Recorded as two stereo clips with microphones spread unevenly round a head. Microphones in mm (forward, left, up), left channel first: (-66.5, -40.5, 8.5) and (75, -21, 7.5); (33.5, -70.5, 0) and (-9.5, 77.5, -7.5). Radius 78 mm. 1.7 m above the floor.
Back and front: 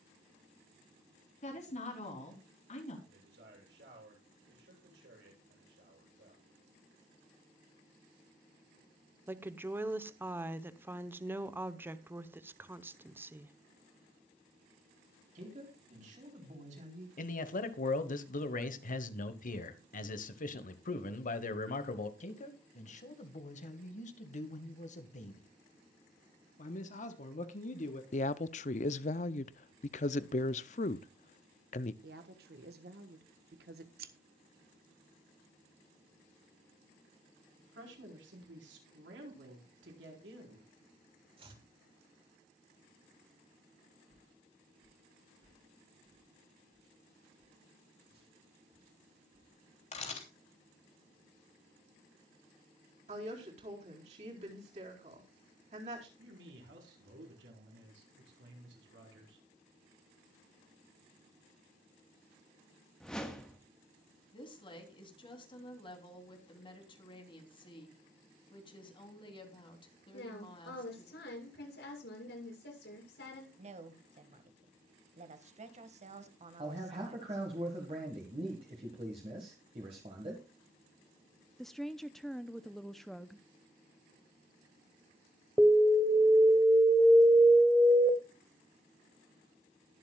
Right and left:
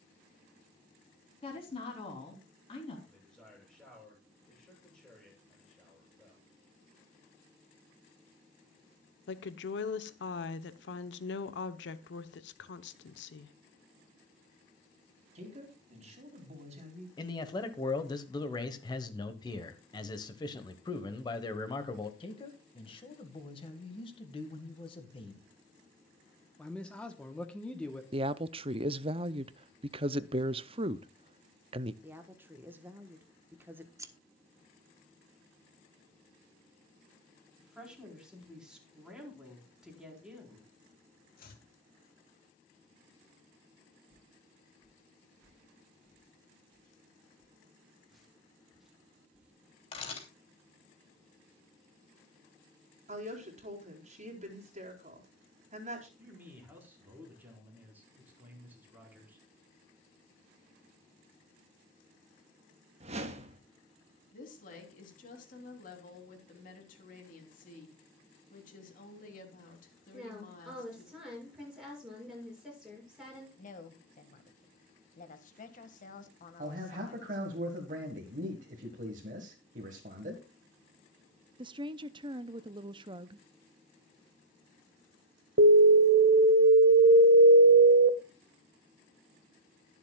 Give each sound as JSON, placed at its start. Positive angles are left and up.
{"t": 1.4, "sound": "a woman speaking", "azimuth_deg": -130, "distance_m": 3.5}
{"t": 3.1, "sound": "a man speaking", "azimuth_deg": 10, "distance_m": 7.5}
{"t": 9.3, "sound": "a woman speaking", "azimuth_deg": -70, "distance_m": 0.9}
{"t": 15.3, "sound": "a man speaking", "azimuth_deg": 55, "distance_m": 3.5}
{"t": 17.2, "sound": "a man speaking", "azimuth_deg": -140, "distance_m": 1.2}
{"t": 22.2, "sound": "a man speaking", "azimuth_deg": -135, "distance_m": 1.8}
{"t": 26.6, "sound": "a man speaking", "azimuth_deg": -155, "distance_m": 1.0}
{"t": 28.1, "sound": "a woman speaking", "azimuth_deg": 160, "distance_m": 0.5}
{"t": 32.0, "sound": "a woman speaking", "azimuth_deg": 30, "distance_m": 1.2}
{"t": 34.0, "sound": "scissors", "azimuth_deg": 35, "distance_m": 0.9}
{"t": 37.6, "sound": "a woman speaking", "azimuth_deg": 20, "distance_m": 4.0}
{"t": 41.4, "sound": "chopping", "azimuth_deg": -45, "distance_m": 3.0}
{"t": 44.1, "sound": "footsteps", "azimuth_deg": 10, "distance_m": 10.0}
{"t": 49.9, "sound": "a camera shutter", "azimuth_deg": -130, "distance_m": 3.0}
{"t": 53.1, "sound": "a woman speaking", "azimuth_deg": 60, "distance_m": 4.0}
{"t": 56.2, "sound": "a man speaking", "azimuth_deg": 25, "distance_m": 4.5}
{"t": 63.0, "sound": "a whoosh", "azimuth_deg": 105, "distance_m": 1.2}
{"t": 64.3, "sound": "a woman speaking", "azimuth_deg": -115, "distance_m": 3.5}
{"t": 70.1, "sound": "a woman speaking", "azimuth_deg": -170, "distance_m": 7.0}
{"t": 73.6, "sound": "a woman speaking", "azimuth_deg": -35, "distance_m": 1.8}
{"t": 76.6, "sound": "a man speaking", "azimuth_deg": 65, "distance_m": 1.8}
{"t": 81.6, "sound": "a woman speaking", "azimuth_deg": 100, "distance_m": 0.5}
{"t": 85.6, "sound": "an alarm", "azimuth_deg": 90, "distance_m": 1.1}